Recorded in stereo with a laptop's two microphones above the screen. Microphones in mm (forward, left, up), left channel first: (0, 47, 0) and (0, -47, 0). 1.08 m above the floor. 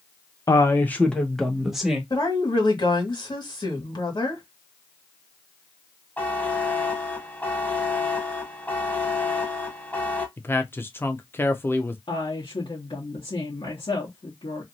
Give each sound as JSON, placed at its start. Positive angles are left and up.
{"t": 0.5, "sound": "a woman speaking", "side_deg": 40, "distance_m": 0.6}
{"t": 2.1, "sound": "a woman speaking", "side_deg": 50, "distance_m": 1.9}
{"t": 6.2, "sound": "a buzzer", "side_deg": 15, "distance_m": 0.9}
{"t": 10.4, "sound": "a man speaking", "side_deg": 25, "distance_m": 0.5}
{"t": 12.1, "sound": "a woman speaking", "side_deg": 55, "distance_m": 1.2}